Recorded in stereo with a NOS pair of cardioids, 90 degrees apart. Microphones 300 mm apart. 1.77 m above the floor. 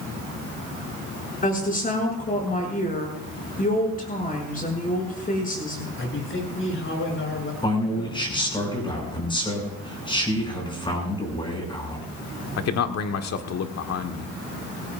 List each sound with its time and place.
1.4 s a woman speaking: 25° left, 7.5 m
6.0 s a man speaking: 45° left, 10 m
7.6 s a man speaking: 15° left, 7.5 m
12.6 s a man speaking: 60° left, 1.7 m